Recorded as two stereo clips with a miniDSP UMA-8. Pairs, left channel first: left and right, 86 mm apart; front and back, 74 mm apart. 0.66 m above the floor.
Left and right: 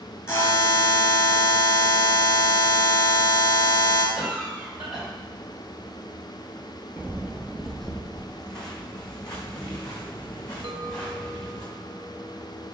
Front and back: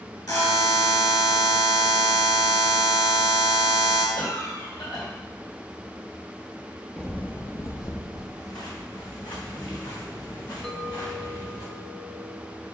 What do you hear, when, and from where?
0.3 s a buzzer: 35° left, 2.0 m
4.2 s a cough: 5° right, 3 m
7.0 s footsteps: 85° right, 0.7 m; by 11.6 s 15° left, 4.5 m
10.6 s a clink: 80° right, 1.5 m